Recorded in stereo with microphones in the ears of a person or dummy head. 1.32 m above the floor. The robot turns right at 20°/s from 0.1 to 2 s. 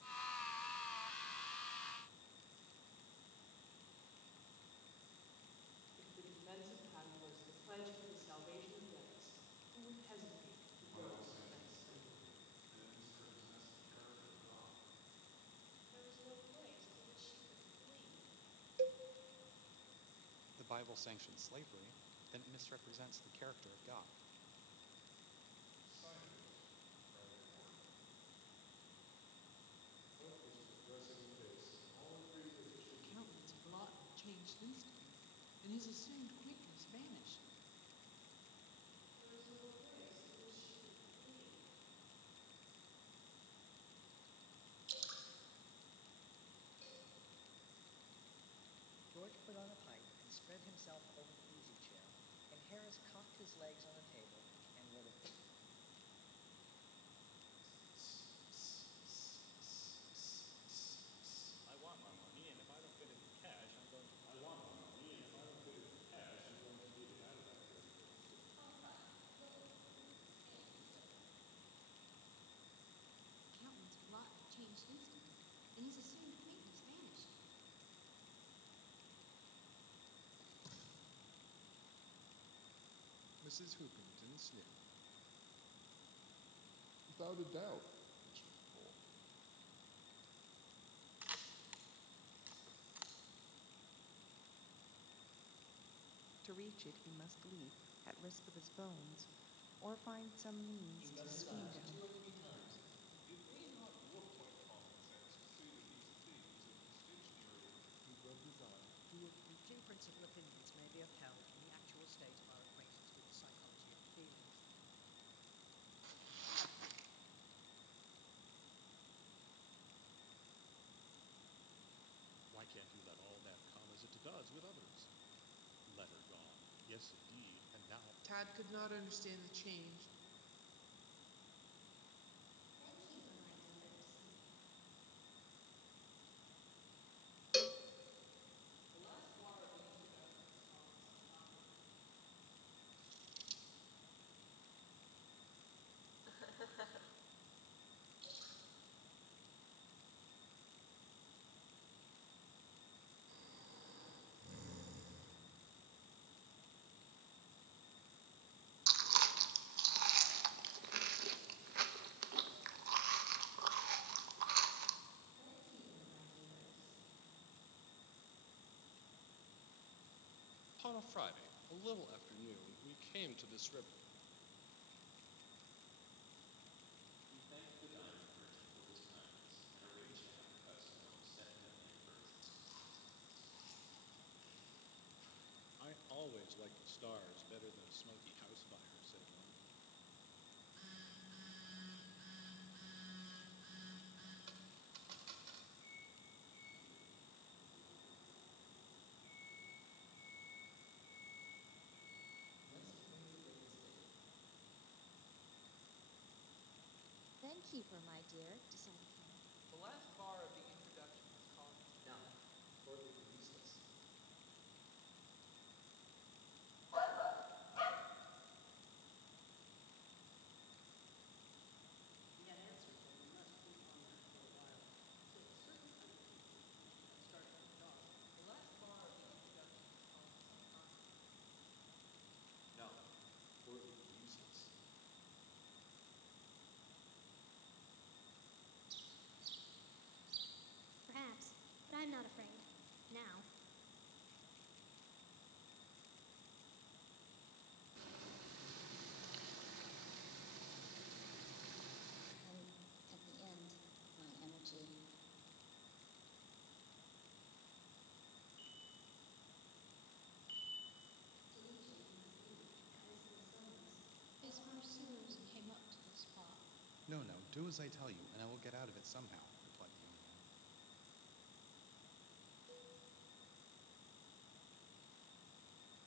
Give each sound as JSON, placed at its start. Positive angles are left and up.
{"t": 6.0, "sound": "a woman speaking", "side_deg": -5, "distance_m": 4.0}
{"t": 10.8, "sound": "a man speaking", "side_deg": -70, "distance_m": 8.5}
{"t": 15.9, "sound": "a woman speaking", "side_deg": 5, "distance_m": 5.5}
{"t": 18.8, "sound": "a cowbell", "side_deg": -50, "distance_m": 0.5}
{"t": 20.6, "sound": "a man speaking", "side_deg": -40, "distance_m": 0.5}
{"t": 25.9, "sound": "a man speaking", "side_deg": -20, "distance_m": 7.0}
{"t": 30.0, "sound": "a man speaking", "side_deg": 35, "distance_m": 5.0}
{"t": 33.0, "sound": "a woman speaking", "side_deg": 80, "distance_m": 1.6}
{"t": 39.1, "sound": "a woman speaking", "side_deg": -60, "distance_m": 7.5}
{"t": 44.9, "sound": "dripping", "side_deg": -75, "distance_m": 2.5}
{"t": 46.8, "sound": "a cowbell", "side_deg": 10, "distance_m": 6.5}
{"t": 49.1, "sound": "a man speaking", "side_deg": 10, "distance_m": 1.6}
{"t": 55.2, "sound": "a snare drum", "side_deg": 30, "distance_m": 1.1}
{"t": 57.6, "sound": "a hiss", "side_deg": 85, "distance_m": 4.5}
{"t": 61.7, "sound": "a man speaking", "side_deg": -15, "distance_m": 2.0}
{"t": 64.2, "sound": "a man speaking", "side_deg": 30, "distance_m": 3.5}
{"t": 68.5, "sound": "a man speaking", "side_deg": -40, "distance_m": 6.0}
{"t": 73.5, "sound": "a woman speaking", "side_deg": -75, "distance_m": 1.9}
{"t": 80.4, "sound": "a crack", "side_deg": 20, "distance_m": 7.0}
{"t": 83.4, "sound": "a man speaking", "side_deg": -65, "distance_m": 0.6}
{"t": 87.1, "sound": "a man speaking", "side_deg": -30, "distance_m": 0.6}
{"t": 91.2, "sound": "a camera shutter", "side_deg": -10, "distance_m": 1.0}
{"t": 96.4, "sound": "a woman speaking", "side_deg": 5, "distance_m": 0.6}
{"t": 101.0, "sound": "a man speaking", "side_deg": 35, "distance_m": 6.0}
{"t": 103.3, "sound": "a man speaking", "side_deg": 35, "distance_m": 3.0}
{"t": 108.0, "sound": "a man speaking", "side_deg": 30, "distance_m": 1.0}
{"t": 109.7, "sound": "a man speaking", "side_deg": 70, "distance_m": 1.1}
{"t": 116.0, "sound": "a zipper", "side_deg": -60, "distance_m": 0.6}
{"t": 122.5, "sound": "a man speaking", "side_deg": -25, "distance_m": 0.5}
{"t": 128.2, "sound": "a woman speaking", "side_deg": -60, "distance_m": 0.9}
{"t": 132.8, "sound": "a woman speaking", "side_deg": 65, "distance_m": 9.5}
{"t": 137.5, "sound": "a cowbell", "side_deg": -5, "distance_m": 0.6}
{"t": 138.9, "sound": "a woman speaking", "side_deg": 45, "distance_m": 4.5}
{"t": 143.0, "sound": "scissors", "side_deg": -30, "distance_m": 1.4}
{"t": 146.3, "sound": "laughter", "side_deg": 65, "distance_m": 0.7}
{"t": 148.2, "sound": "dripping", "side_deg": -30, "distance_m": 5.0}
{"t": 153.3, "sound": "snoring", "side_deg": -55, "distance_m": 2.5}
{"t": 158.9, "sound": "chewing", "side_deg": -60, "distance_m": 0.8}
{"t": 165.4, "sound": "a woman speaking", "side_deg": -50, "distance_m": 9.5}
{"t": 170.8, "sound": "a man speaking", "side_deg": 60, "distance_m": 0.8}
{"t": 177.3, "sound": "a man speaking", "side_deg": -30, "distance_m": 3.5}
{"t": 182.4, "sound": "chewing", "side_deg": 80, "distance_m": 5.5}
{"t": 185.8, "sound": "a man speaking", "side_deg": 45, "distance_m": 1.0}
{"t": 190.4, "sound": "a phone buzzing", "side_deg": -70, "distance_m": 4.0}
{"t": 194.5, "sound": "a dropped coin", "side_deg": -25, "distance_m": 1.1}
{"t": 195.8, "sound": "a microwave", "side_deg": 20, "distance_m": 4.0}
{"t": 202.7, "sound": "a man speaking", "side_deg": 45, "distance_m": 5.5}
{"t": 207.4, "sound": "a woman speaking", "side_deg": -20, "distance_m": 0.5}
{"t": 209.7, "sound": "a woman speaking", "side_deg": 5, "distance_m": 2.5}
{"t": 212.0, "sound": "a man speaking", "side_deg": -20, "distance_m": 4.5}
{"t": 216.9, "sound": "a shout", "side_deg": 25, "distance_m": 1.6}
{"t": 222.4, "sound": "a woman speaking", "side_deg": 45, "distance_m": 3.0}
{"t": 228.4, "sound": "a woman speaking", "side_deg": 70, "distance_m": 2.0}
{"t": 232.7, "sound": "a man speaking", "side_deg": 20, "distance_m": 3.0}
{"t": 238.9, "sound": "a bird", "side_deg": -60, "distance_m": 2.0}
{"t": 241.1, "sound": "a woman speaking", "side_deg": -50, "distance_m": 0.9}
{"t": 248.0, "sound": "boiling", "side_deg": -85, "distance_m": 2.0}
{"t": 252.4, "sound": "a woman speaking", "side_deg": 20, "distance_m": 1.9}
{"t": 258.6, "sound": "a bell", "side_deg": 45, "distance_m": 4.0}
{"t": 261.5, "sound": "a woman speaking", "side_deg": 60, "distance_m": 5.5}
{"t": 264.4, "sound": "a woman speaking", "side_deg": -30, "distance_m": 2.0}
{"t": 267.1, "sound": "a man speaking", "side_deg": -50, "distance_m": 0.6}
{"t": 272.7, "sound": "a cowbell", "side_deg": -40, "distance_m": 6.0}